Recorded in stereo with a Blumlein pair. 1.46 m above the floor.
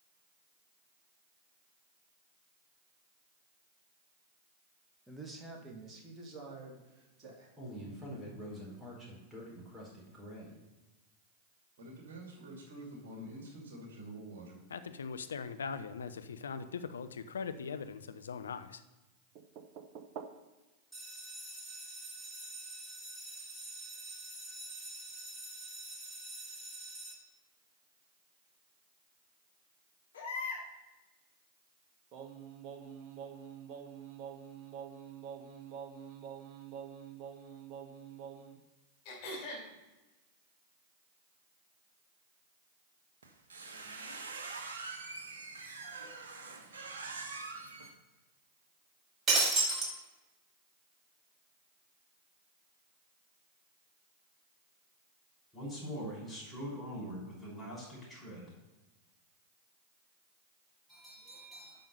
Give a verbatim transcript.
And this happiness he desired to. Only in front of it rose an arch of dirt-encrusted gray. But it demands for its truth upon the instance of a general logical. Atherton was staring about him as if he found it difficult to credit the evidence of his own eyes. Bum, bum, bum, bum, bum, bum, bum, bum, bum, bum, bum, bum, bum. Once more he strode onward with elastic tread.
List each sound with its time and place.
5.1 s a man speaking: 5° right, 1.4 m; by 7.5 s 30° right, 3.5 m
7.6 s a man speaking: straight ahead, 4.5 m
11.8 s a man speaking: 50° right, 2.5 m
14.7 s a man speaking: 65° left, 0.6 m
19.4 s knocking: 40° right, 0.9 m
20.9 s a bell: 5° right, 5 m
30.1 s a baby crying: 65° left, 3 m
32.1 s singing: 40° right, 1.1 m
39.0 s throat clearing: 45° left, 3 m
43.2 s a squeak: 65° right, 1.2 m
49.3 s breaking glass: 25° right, 2 m
55.5 s a man speaking: 10° left, 5 m
60.9 s a bell: 10° left, 5.5 m